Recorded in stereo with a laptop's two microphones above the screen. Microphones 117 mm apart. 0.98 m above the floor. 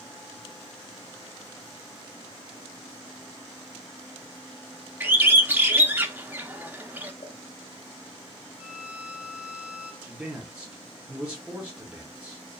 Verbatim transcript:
Danced and was forced to dance.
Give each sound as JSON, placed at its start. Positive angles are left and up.
{"t": 5.0, "sound": "a bird", "side_deg": -15, "distance_m": 0.8}
{"t": 7.2, "sound": "a pop", "side_deg": 70, "distance_m": 1.6}
{"t": 8.6, "sound": "a violin", "side_deg": -15, "distance_m": 0.6}
{"t": 10.0, "sound": "a man speaking", "side_deg": -10, "distance_m": 1.3}